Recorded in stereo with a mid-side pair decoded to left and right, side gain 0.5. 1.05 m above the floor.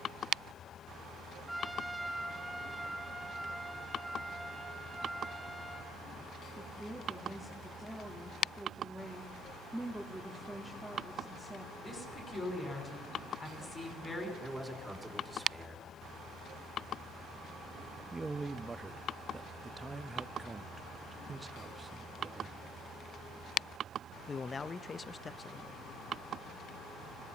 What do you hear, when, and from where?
1.5 s a trumpet: 5° right, 4.5 m
6.6 s a woman speaking: straight ahead, 2.5 m
11.8 s a woman speaking: 35° left, 6 m
14.4 s a man speaking: 5° right, 4.5 m
18.1 s a man speaking: 20° right, 1.1 m
24.3 s a man speaking: 30° left, 0.7 m